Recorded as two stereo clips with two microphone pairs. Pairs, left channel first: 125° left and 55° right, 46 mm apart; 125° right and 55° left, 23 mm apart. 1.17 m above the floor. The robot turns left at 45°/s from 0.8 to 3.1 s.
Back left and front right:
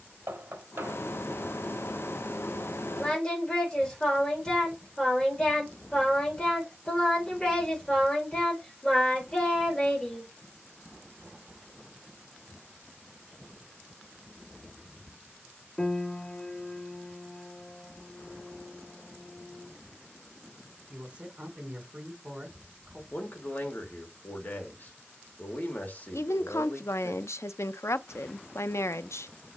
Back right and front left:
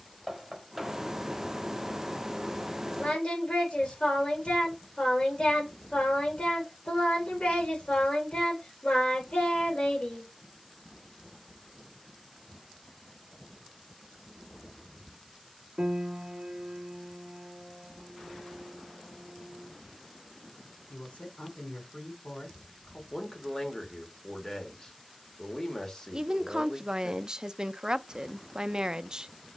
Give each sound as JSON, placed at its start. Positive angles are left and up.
{"t": 0.3, "sound": "knocking", "azimuth_deg": -25, "distance_m": 4.0}
{"t": 3.0, "sound": "singing", "azimuth_deg": -155, "distance_m": 4.5}
{"t": 15.8, "sound": "a piano", "azimuth_deg": 50, "distance_m": 0.8}
{"t": 20.9, "sound": "a man speaking", "azimuth_deg": -120, "distance_m": 3.5}
{"t": 23.1, "sound": "a man speaking", "azimuth_deg": 175, "distance_m": 3.0}
{"t": 26.1, "sound": "a woman speaking", "azimuth_deg": 115, "distance_m": 0.6}